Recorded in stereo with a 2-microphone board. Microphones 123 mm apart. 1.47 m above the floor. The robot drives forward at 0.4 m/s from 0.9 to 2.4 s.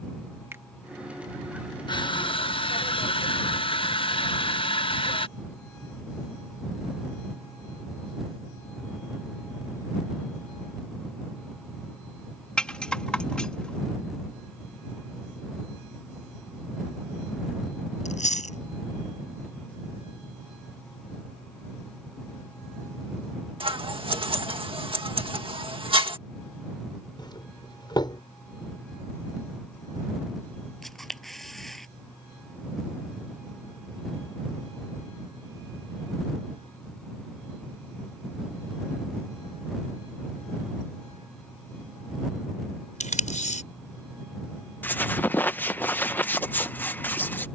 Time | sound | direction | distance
0.5 | a finger snap | 20° right (ahead or behind) | ?
1.9 | crushing | 40° left (ahead or behind) | ?
12.6 | a rattle | 5° left (ahead or behind) | ?
18.1 | chewing | 75° left (ahead or behind) | ?
23.6 | scissors | 45° right (ahead or behind) | ?
27.2 | a doorbell | 35° left (ahead or behind) | ?
30.8 | a camera shutter | centre (ahead or behind) | ?
43.0 | tape being pulled | 80° left | ?
44.8 | a squeak | 15° left (ahead or behind) | ?